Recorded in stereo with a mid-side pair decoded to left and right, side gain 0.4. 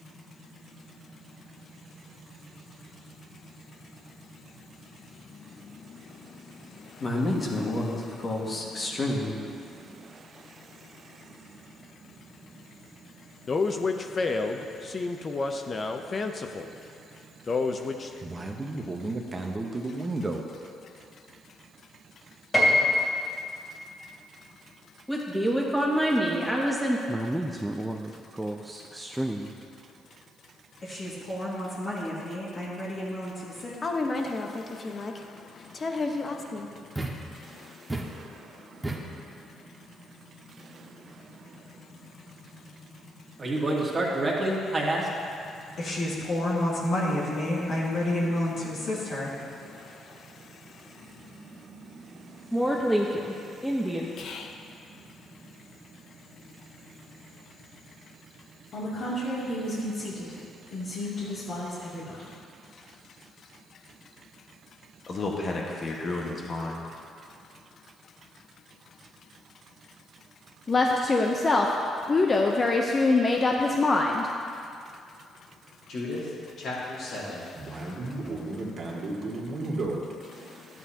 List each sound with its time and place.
7.0 s a man speaking: 35° left, 1.8 m
13.5 s a man speaking: 35° left, 0.6 m
18.2 s a man speaking: 30° right, 1.0 m
22.5 s a piano: 20° left, 3 m
25.1 s a woman speaking: straight ahead, 1.9 m
27.1 s a man speaking: 10° right, 0.6 m
30.8 s a woman speaking: 40° left, 2 m
33.8 s a woman speaking: 35° left, 1.2 m
37.0 s a thud: 10° right, 1.3 m
43.4 s a man speaking: 35° right, 2 m
45.8 s a woman speaking: 60° left, 1.9 m
52.5 s a woman speaking: 5° right, 0.9 m
54.2 s whispering: 70° left, 0.9 m
58.7 s a woman speaking: 65° left, 2.5 m
65.1 s a man speaking: 40° left, 1.5 m
70.7 s a woman speaking: 30° left, 0.7 m
75.9 s a man speaking: 65° left, 4 m
77.5 s a man speaking: 55° right, 2 m